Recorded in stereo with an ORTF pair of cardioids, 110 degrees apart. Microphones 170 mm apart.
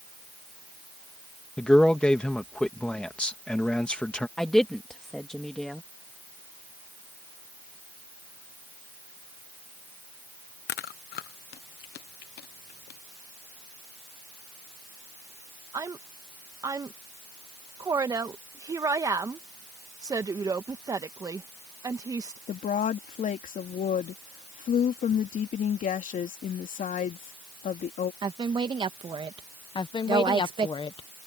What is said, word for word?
The girl gave him a quick glance, and Ransford turned. "I didn't," said Jimmie Dale. I'm... I'm... Coronel, here I am, said Udo pathetically, and he... St- the broad flakes of wood flew from the deepening gashes in the sides of the oak. I've been waiting up for it. I've been no, waiting I up expect- for it.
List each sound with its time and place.
1.6 s a man speaking: 5° left
4.4 s a woman speaking: 5° left
10.7 s chewing: 70° left
15.7 s a woman speaking: 20° right
22.5 s a woman speaking: 50° left
28.2 s a woman speaking: 30° right
29.8 s a woman speaking: 30° left